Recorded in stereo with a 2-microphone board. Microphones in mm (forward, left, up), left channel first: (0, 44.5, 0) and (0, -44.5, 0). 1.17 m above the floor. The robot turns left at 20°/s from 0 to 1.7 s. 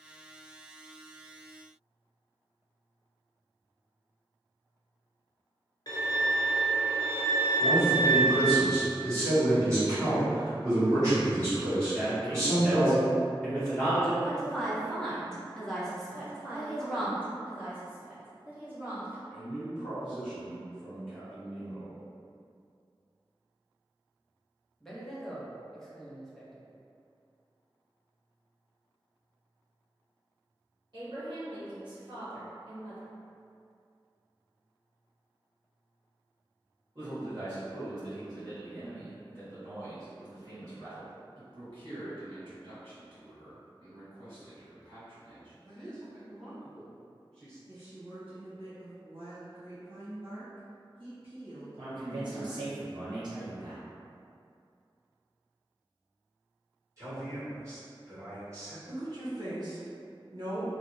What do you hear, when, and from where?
5.9 s a violin: 45° left (ahead or behind), 0.6 m
7.6 s a man speaking: 35° right (ahead or behind), 1.9 m
11.9 s a man speaking: 10° left (ahead or behind), 0.6 m
14.2 s a woman speaking: 5° left (ahead or behind), 0.8 m
16.1 s a woman speaking: 20° right (ahead or behind), 1.3 m
19.3 s a man speaking: 20° right (ahead or behind), 1.8 m
24.8 s a man speaking: 5° left (ahead or behind), 0.7 m
30.9 s a woman speaking: 55° right (ahead or behind), 1.0 m
37.0 s a man speaking: 40° right (ahead or behind), 1.5 m
41.4 s a man speaking: 55° right (ahead or behind), 1.5 m
45.6 s a man speaking: 20° right (ahead or behind), 1.6 m
47.7 s a woman speaking: 75° right (ahead or behind), 0.9 m
51.8 s a man speaking: 50° right (ahead or behind), 1.3 m
57.0 s a man speaking: 35° right (ahead or behind), 1.9 m
58.9 s a woman speaking: 45° right (ahead or behind), 0.7 m